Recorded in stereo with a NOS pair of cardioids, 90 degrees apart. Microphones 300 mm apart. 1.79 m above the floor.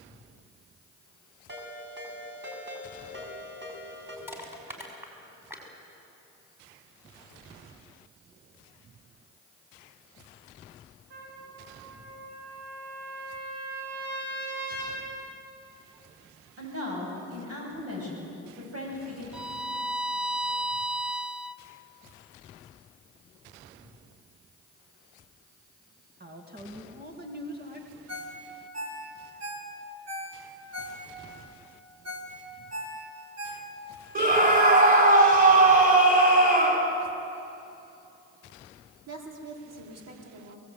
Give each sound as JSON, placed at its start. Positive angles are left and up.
{"t": 1.5, "sound": "a ringtone", "azimuth_deg": -40, "distance_m": 6.0}
{"t": 4.3, "sound": "crushing", "azimuth_deg": -10, "distance_m": 5.5}
{"t": 11.1, "sound": "a trumpet", "azimuth_deg": -60, "distance_m": 9.5}
{"t": 16.6, "sound": "a woman speaking", "azimuth_deg": -50, "distance_m": 10.0}
{"t": 19.3, "sound": "a violin", "azimuth_deg": -5, "distance_m": 0.5}
{"t": 26.2, "sound": "a woman speaking", "azimuth_deg": -30, "distance_m": 2.5}
{"t": 28.1, "sound": "a ringtone", "azimuth_deg": -60, "distance_m": 4.0}
{"t": 34.1, "sound": "a scream", "azimuth_deg": -30, "distance_m": 4.5}
{"t": 39.1, "sound": "a woman speaking", "azimuth_deg": -55, "distance_m": 5.0}